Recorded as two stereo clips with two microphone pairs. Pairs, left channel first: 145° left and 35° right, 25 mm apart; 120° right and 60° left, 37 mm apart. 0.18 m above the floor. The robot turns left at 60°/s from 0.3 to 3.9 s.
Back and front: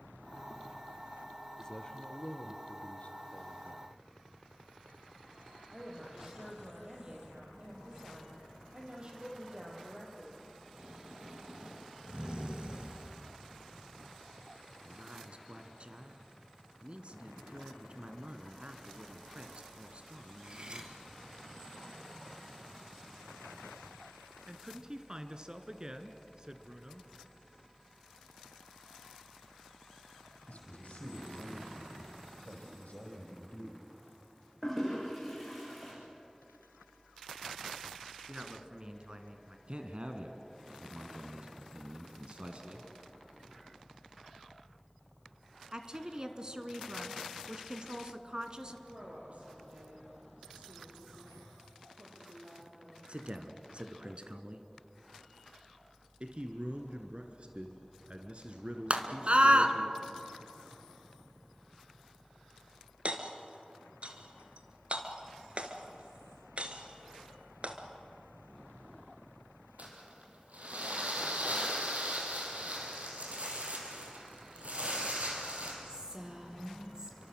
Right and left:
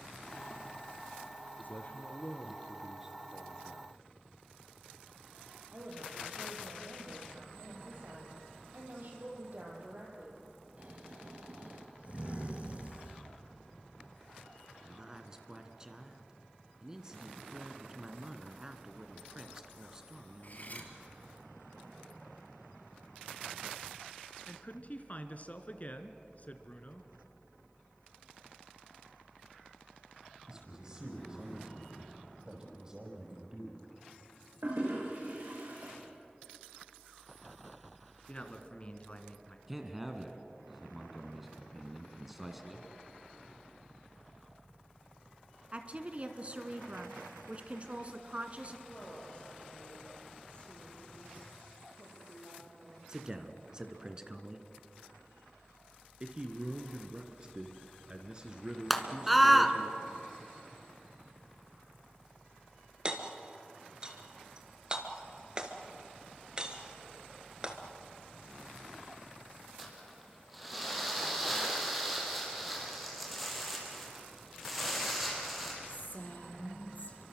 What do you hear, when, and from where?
1.6 s a man speaking: 145° right, 2.5 m; by 3.9 s 80° left, 2.5 m
5.7 s a woman speaking: 25° left, 6.5 m
10.8 s snoring: 10° left, 2.5 m
14.8 s a woman speaking: 10° right, 1.8 m
20.4 s cutlery clinking: 80° right, 3 m
24.5 s a man speaking: 85° right, 1.9 m
30.5 s a man speaking: 125° left, 5.5 m
34.6 s a toilet flushing: 55° left, 9.5 m
38.3 s a man speaking: 70° right, 2.5 m
39.7 s a man speaking: 25° right, 1.9 m
45.7 s a woman speaking: 20° left, 1.8 m
48.9 s a woman speaking: 60° right, 6.5 m
53.1 s a man speaking: 5° right, 2.0 m
56.2 s a man speaking: straight ahead, 2 m
58.9 s a scream: 30° right, 2.5 m
63.0 s hammering: 5° right, 2 m
69.8 s crumpling: 30° right, 5.5 m
75.8 s a woman speaking: 90° right, 5 m